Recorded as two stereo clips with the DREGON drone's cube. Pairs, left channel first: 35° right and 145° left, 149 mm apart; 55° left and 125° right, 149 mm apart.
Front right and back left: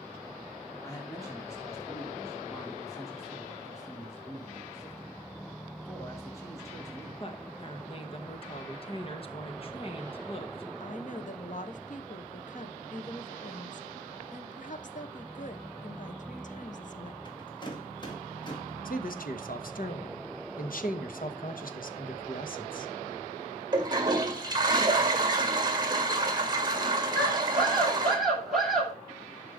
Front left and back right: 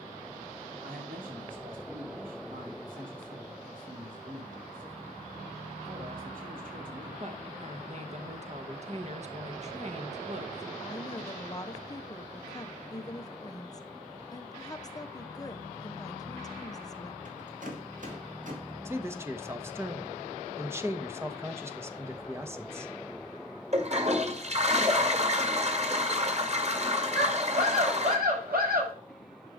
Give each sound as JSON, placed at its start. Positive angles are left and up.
{"t": 0.8, "sound": "a man speaking", "azimuth_deg": -105, "distance_m": 4.0}
{"t": 7.2, "sound": "a woman speaking", "azimuth_deg": -85, "distance_m": 1.1}
{"t": 10.8, "sound": "a woman speaking", "azimuth_deg": -10, "distance_m": 0.9}
{"t": 17.2, "sound": "a rattle", "azimuth_deg": -95, "distance_m": 2.0}
{"t": 18.9, "sound": "a man speaking", "azimuth_deg": -50, "distance_m": 1.2}
{"t": 23.7, "sound": "a toilet flushing", "azimuth_deg": -155, "distance_m": 1.8}
{"t": 27.2, "sound": "a scream", "azimuth_deg": -125, "distance_m": 8.0}